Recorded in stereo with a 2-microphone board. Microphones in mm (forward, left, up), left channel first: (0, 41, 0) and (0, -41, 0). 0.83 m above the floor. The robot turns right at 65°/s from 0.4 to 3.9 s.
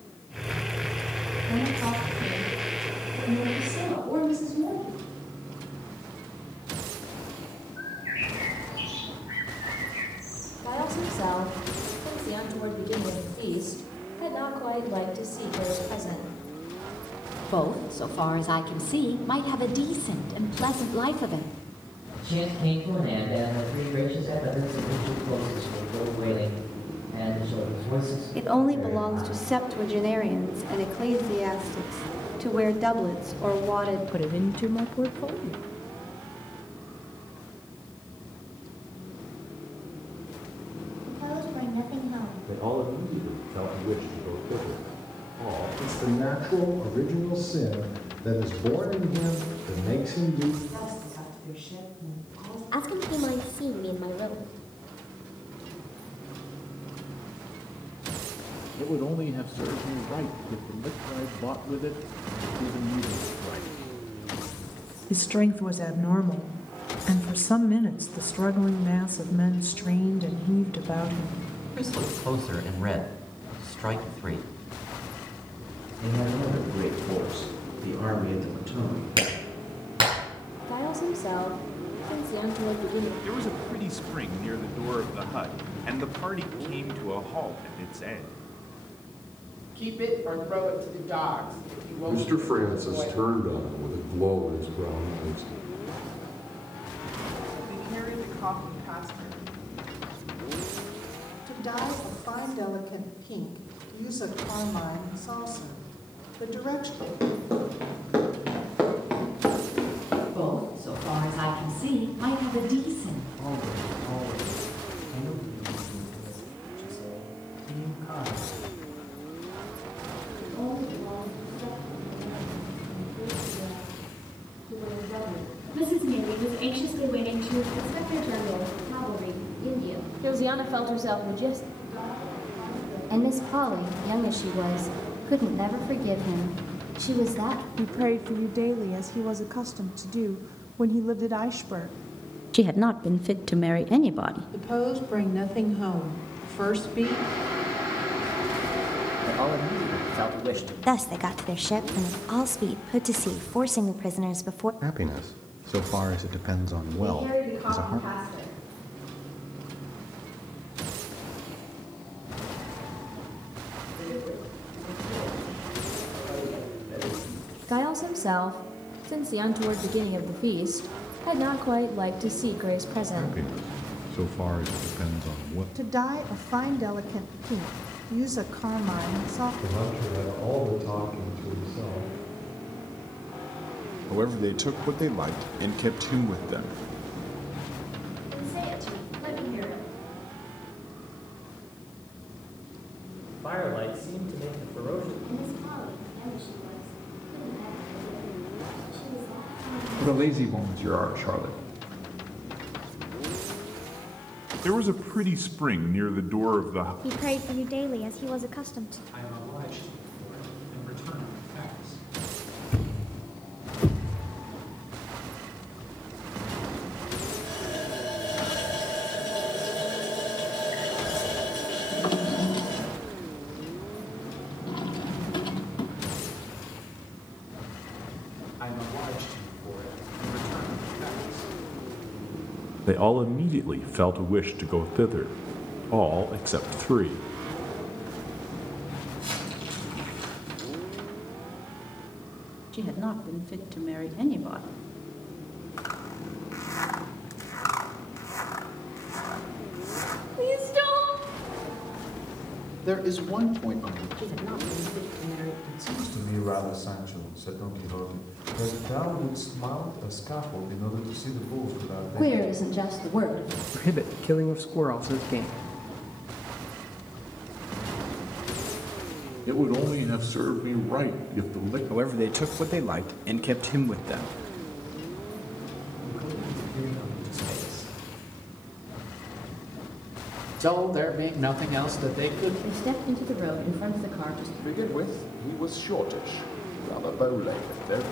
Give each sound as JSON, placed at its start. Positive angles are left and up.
{"t": 1.5, "sound": "a woman speaking", "azimuth_deg": 165, "distance_m": 7.0}
{"t": 7.8, "sound": "a bird", "side_deg": -45, "distance_m": 7.0}
{"t": 10.6, "sound": "a woman speaking", "side_deg": 40, "distance_m": 3.0}
{"t": 17.5, "sound": "a woman speaking", "side_deg": 60, "distance_m": 1.5}
{"t": 22.1, "sound": "a man speaking", "side_deg": -55, "distance_m": 6.0}
{"t": 28.4, "sound": "a woman speaking", "side_deg": -5, "distance_m": 1.5}
{"t": 34.1, "sound": "a woman speaking", "side_deg": 20, "distance_m": 0.6}
{"t": 41.1, "sound": "a woman speaking", "side_deg": -70, "distance_m": 4.0}
{"t": 42.5, "sound": "a man speaking", "side_deg": -80, "distance_m": 1.7}
{"t": 45.8, "sound": "a man speaking", "side_deg": 10, "distance_m": 2.0}
{"t": 50.7, "sound": "a woman speaking", "side_deg": -15, "distance_m": 7.0}
{"t": 52.7, "sound": "a woman speaking", "side_deg": 65, "distance_m": 1.7}
{"t": 58.8, "sound": "a man speaking", "side_deg": 25, "distance_m": 0.8}
{"t": 65.1, "sound": "a woman speaking", "side_deg": 20, "distance_m": 1.0}
{"t": 71.8, "sound": "a man speaking", "side_deg": 5, "distance_m": 2.5}
{"t": 76.0, "sound": "a man speaking", "side_deg": -40, "distance_m": 9.5}
{"t": 79.2, "sound": "a clap", "side_deg": -75, "distance_m": 7.0}
{"t": 80.7, "sound": "a woman speaking", "side_deg": 55, "distance_m": 1.7}
{"t": 83.2, "sound": "a man speaking", "side_deg": -5, "distance_m": 1.0}
{"t": 89.8, "sound": "a woman speaking", "side_deg": -25, "distance_m": 5.0}
{"t": 92.1, "sound": "a man speaking", "side_deg": -30, "distance_m": 3.0}
{"t": 97.7, "sound": "a woman speaking", "side_deg": -40, "distance_m": 4.0}
{"t": 101.5, "sound": "a woman speaking", "side_deg": 60, "distance_m": 2.5}
{"t": 107.0, "sound": "running footsteps", "side_deg": -35, "distance_m": 7.0}
{"t": 110.3, "sound": "a woman speaking", "side_deg": -25, "distance_m": 8.5}
{"t": 113.4, "sound": "a man speaking", "side_deg": 5, "distance_m": 3.5}
{"t": 120.4, "sound": "a woman speaking", "side_deg": -20, "distance_m": 8.0}
{"t": 125.7, "sound": "a woman speaking", "side_deg": -20, "distance_m": 9.5}
{"t": 127.7, "sound": "a woman speaking", "side_deg": -70, "distance_m": 9.0}
{"t": 130.2, "sound": "a woman speaking", "side_deg": -45, "distance_m": 1.4}
{"t": 131.7, "sound": "a woman speaking", "side_deg": -20, "distance_m": 9.0}
{"t": 133.1, "sound": "a woman speaking", "side_deg": -45, "distance_m": 1.6}
{"t": 137.8, "sound": "a woman speaking", "side_deg": -40, "distance_m": 0.5}
{"t": 142.5, "sound": "a woman speaking", "side_deg": 0, "distance_m": 0.6}
{"t": 144.5, "sound": "a woman speaking", "side_deg": 5, "distance_m": 2.0}
{"t": 147.0, "sound": "boiling", "side_deg": -35, "distance_m": 6.5}
{"t": 149.3, "sound": "a man speaking", "side_deg": -40, "distance_m": 1.5}
{"t": 150.9, "sound": "a woman speaking", "side_deg": -5, "distance_m": 0.6}
{"t": 154.8, "sound": "a man speaking", "side_deg": -45, "distance_m": 0.7}
{"t": 157.0, "sound": "a woman speaking", "side_deg": -55, "distance_m": 4.0}
{"t": 163.9, "sound": "a man speaking", "side_deg": -15, "distance_m": 4.0}
{"t": 167.7, "sound": "a woman speaking", "side_deg": -50, "distance_m": 0.9}
{"t": 173.2, "sound": "a man speaking", "side_deg": 0, "distance_m": 0.8}
{"t": 175.8, "sound": "a woman speaking", "side_deg": -45, "distance_m": 0.8}
{"t": 179.6, "sound": "a man speaking", "side_deg": -10, "distance_m": 3.5}
{"t": 184.1, "sound": "a man speaking", "side_deg": -50, "distance_m": 0.6}
{"t": 188.3, "sound": "a woman speaking", "side_deg": -45, "distance_m": 7.0}
{"t": 193.4, "sound": "a man speaking", "side_deg": 5, "distance_m": 3.0}
{"t": 195.2, "sound": "a woman speaking", "side_deg": -70, "distance_m": 7.5}
{"t": 200.0, "sound": "a man speaking", "side_deg": -35, "distance_m": 1.1}
{"t": 204.6, "sound": "a man speaking", "side_deg": -25, "distance_m": 0.9}
{"t": 207.0, "sound": "a woman speaking", "side_deg": 15, "distance_m": 0.9}
{"t": 209.1, "sound": "a man speaking", "side_deg": -30, "distance_m": 8.0}
{"t": 212.7, "sound": "a thud", "side_deg": 15, "distance_m": 0.5}
{"t": 217.4, "sound": "a running tap", "side_deg": -50, "distance_m": 8.5}
{"t": 221.9, "sound": "a drawer", "side_deg": 65, "distance_m": 0.7}
{"t": 228.6, "sound": "a man speaking", "side_deg": 25, "distance_m": 3.5}
{"t": 232.9, "sound": "a man speaking", "side_deg": -25, "distance_m": 0.6}
{"t": 239.1, "sound": "crumpling", "side_deg": -80, "distance_m": 7.0}
{"t": 242.7, "sound": "a woman speaking", "side_deg": 5, "distance_m": 1.8}
{"t": 245.8, "sound": "a zipper", "side_deg": 35, "distance_m": 0.9}
{"t": 250.4, "sound": "crying", "side_deg": -25, "distance_m": 1.2}
{"t": 252.8, "sound": "a man speaking", "side_deg": -5, "distance_m": 2.0}
{"t": 254.2, "sound": "a woman speaking", "side_deg": -15, "distance_m": 2.0}
{"t": 255.7, "sound": "a man speaking", "side_deg": 40, "distance_m": 3.5}
{"t": 262.2, "sound": "a woman speaking", "side_deg": 45, "distance_m": 1.6}
{"t": 263.7, "sound": "a man speaking", "side_deg": 25, "distance_m": 0.7}
{"t": 269.5, "sound": "a man speaking", "side_deg": -45, "distance_m": 1.6}
{"t": 271.9, "sound": "a man speaking", "side_deg": -30, "distance_m": 0.7}
{"t": 276.0, "sound": "a man speaking", "side_deg": -40, "distance_m": 5.0}
{"t": 280.6, "sound": "a man speaking", "side_deg": -40, "distance_m": 1.8}
{"t": 282.6, "sound": "a woman speaking", "side_deg": -55, "distance_m": 1.3}
{"t": 284.6, "sound": "a man speaking", "side_deg": 55, "distance_m": 1.5}